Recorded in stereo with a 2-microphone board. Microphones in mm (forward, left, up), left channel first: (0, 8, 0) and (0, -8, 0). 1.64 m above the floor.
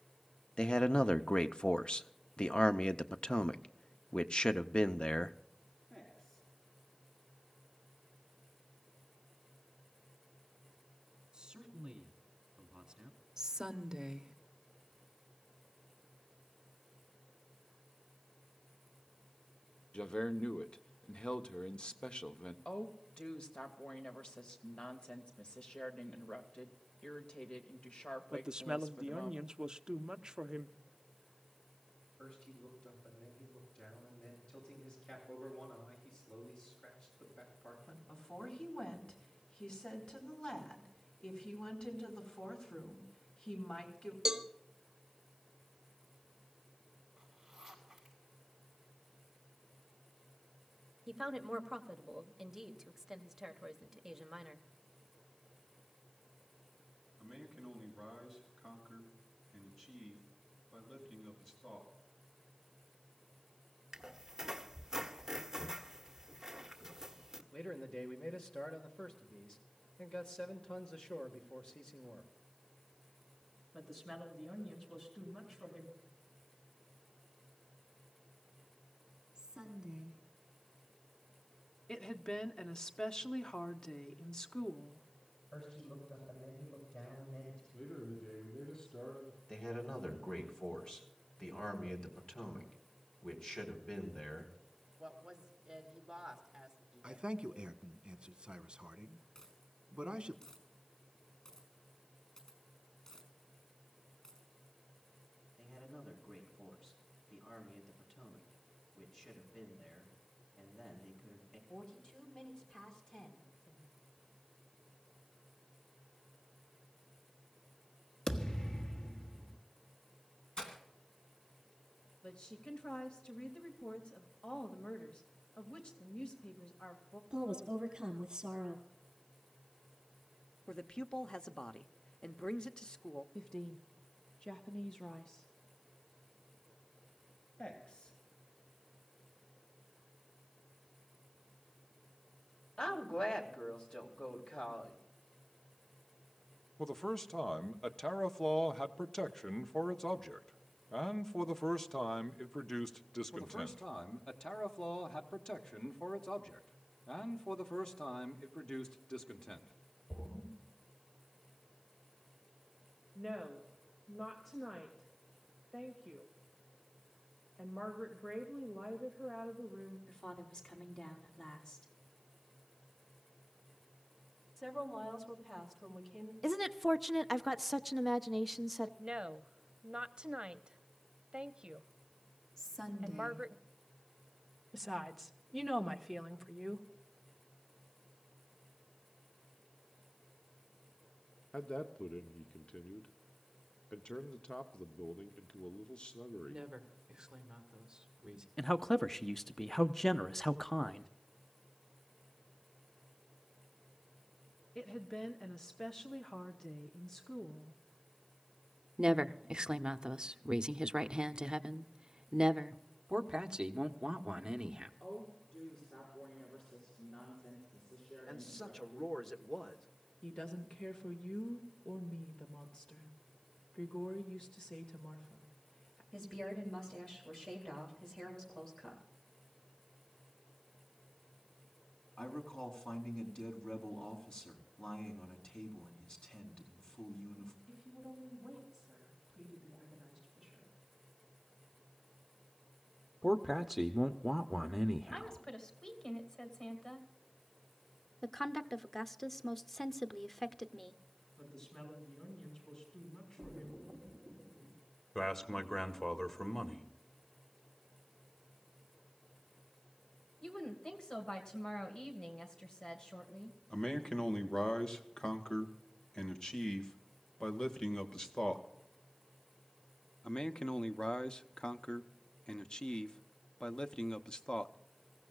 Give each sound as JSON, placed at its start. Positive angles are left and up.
{"t": 0.6, "sound": "a man speaking", "side_deg": 70, "distance_m": 0.7}
{"t": 5.9, "sound": "a man speaking", "side_deg": 70, "distance_m": 3.5}
{"t": 11.3, "sound": "a man speaking", "side_deg": -45, "distance_m": 3.5}
{"t": 13.4, "sound": "a woman speaking", "side_deg": -35, "distance_m": 1.0}
{"t": 19.9, "sound": "a man speaking", "side_deg": 80, "distance_m": 0.9}
{"t": 22.6, "sound": "a woman speaking", "side_deg": 85, "distance_m": 2.0}
{"t": 28.3, "sound": "a woman speaking", "side_deg": -45, "distance_m": 0.7}
{"t": 32.2, "sound": "a man speaking", "side_deg": 90, "distance_m": 9.0}
{"t": 37.9, "sound": "a woman speaking", "side_deg": 85, "distance_m": 4.5}
{"t": 44.2, "sound": "a cowbell", "side_deg": -25, "distance_m": 1.1}
{"t": 47.2, "sound": "a zipper", "side_deg": 0, "distance_m": 7.5}
{"t": 51.1, "sound": "a woman speaking", "side_deg": -15, "distance_m": 1.4}
{"t": 57.2, "sound": "a man speaking", "side_deg": 20, "distance_m": 7.0}
{"t": 63.9, "sound": "a squeak", "side_deg": -20, "distance_m": 1.6}
{"t": 67.5, "sound": "a man speaking", "side_deg": 70, "distance_m": 1.6}
{"t": 73.7, "sound": "a woman speaking", "side_deg": 20, "distance_m": 7.0}
{"t": 79.3, "sound": "a woman speaking", "side_deg": -45, "distance_m": 4.0}
{"t": 81.9, "sound": "a woman speaking", "side_deg": 50, "distance_m": 1.1}
{"t": 85.5, "sound": "a man speaking", "side_deg": 55, "distance_m": 7.0}
{"t": 87.7, "sound": "a man speaking", "side_deg": 40, "distance_m": 9.5}
{"t": 89.5, "sound": "a man speaking", "side_deg": 50, "distance_m": 4.0}
{"t": 95.0, "sound": "a woman speaking", "side_deg": -25, "distance_m": 3.5}
{"t": 97.0, "sound": "a man speaking", "side_deg": -65, "distance_m": 1.3}
{"t": 99.3, "sound": "a dropped coin", "side_deg": 40, "distance_m": 5.0}
{"t": 105.6, "sound": "a man speaking", "side_deg": 30, "distance_m": 4.0}
{"t": 111.7, "sound": "a woman speaking", "side_deg": 50, "distance_m": 4.0}
{"t": 118.3, "sound": "a thud", "side_deg": 50, "distance_m": 1.4}
{"t": 120.6, "sound": "breaking glass", "side_deg": 55, "distance_m": 3.0}
{"t": 122.2, "sound": "a woman speaking", "side_deg": 85, "distance_m": 2.0}
{"t": 127.3, "sound": "a woman speaking", "side_deg": -50, "distance_m": 4.0}
{"t": 130.7, "sound": "a man speaking", "side_deg": 55, "distance_m": 0.8}
{"t": 133.3, "sound": "a woman speaking", "side_deg": 60, "distance_m": 1.0}
{"t": 137.6, "sound": "a man speaking", "side_deg": 80, "distance_m": 2.0}
{"t": 142.8, "sound": "a woman speaking", "side_deg": 75, "distance_m": 3.0}
{"t": 146.8, "sound": "a man speaking", "side_deg": 25, "distance_m": 0.9}
{"t": 153.3, "sound": "a man speaking", "side_deg": 60, "distance_m": 1.2}
{"t": 160.1, "sound": "a splash", "side_deg": 5, "distance_m": 3.0}
{"t": 163.2, "sound": "a woman speaking", "side_deg": 10, "distance_m": 2.0}
{"t": 170.1, "sound": "a woman speaking", "side_deg": 65, "distance_m": 3.5}
{"t": 174.6, "sound": "a woman speaking", "side_deg": 10, "distance_m": 3.0}
{"t": 176.4, "sound": "a woman speaking", "side_deg": 0, "distance_m": 0.8}
{"t": 179.0, "sound": "a woman speaking", "side_deg": -60, "distance_m": 0.8}
{"t": 182.6, "sound": "a woman speaking", "side_deg": 20, "distance_m": 3.0}
{"t": 184.7, "sound": "a woman speaking", "side_deg": 5, "distance_m": 1.4}
{"t": 191.5, "sound": "a man speaking", "side_deg": 80, "distance_m": 0.8}
{"t": 196.5, "sound": "a woman speaking", "side_deg": -40, "distance_m": 1.5}
{"t": 198.6, "sound": "a man speaking", "side_deg": 20, "distance_m": 0.6}
{"t": 204.8, "sound": "a woman speaking", "side_deg": 30, "distance_m": 1.0}
{"t": 209.0, "sound": "a woman speaking", "side_deg": -55, "distance_m": 0.8}
{"t": 213.1, "sound": "a man speaking", "side_deg": -45, "distance_m": 1.0}
{"t": 215.0, "sound": "a woman speaking", "side_deg": 80, "distance_m": 5.5}
{"t": 218.3, "sound": "a man speaking", "side_deg": 25, "distance_m": 1.3}
{"t": 220.2, "sound": "a woman speaking", "side_deg": 80, "distance_m": 1.9}
{"t": 226.1, "sound": "a woman speaking", "side_deg": 40, "distance_m": 7.5}
{"t": 232.2, "sound": "a man speaking", "side_deg": 75, "distance_m": 3.5}
{"t": 237.7, "sound": "a woman speaking", "side_deg": 5, "distance_m": 8.5}
{"t": 243.2, "sound": "a man speaking", "side_deg": 10, "distance_m": 0.6}
{"t": 245.1, "sound": "a woman speaking", "side_deg": 40, "distance_m": 2.5}
{"t": 248.2, "sound": "a woman speaking", "side_deg": 15, "distance_m": 0.7}
{"t": 251.4, "sound": "a woman speaking", "side_deg": 45, "distance_m": 6.0}
{"t": 253.4, "sound": "a splash", "side_deg": -10, "distance_m": 1.0}
{"t": 255.2, "sound": "a man speaking", "side_deg": 35, "distance_m": 1.6}
{"t": 260.4, "sound": "a woman speaking", "side_deg": 50, "distance_m": 1.7}
{"t": 263.7, "sound": "a man speaking", "side_deg": 45, "distance_m": 1.8}
{"t": 270.2, "sound": "a man speaking", "side_deg": 55, "distance_m": 0.8}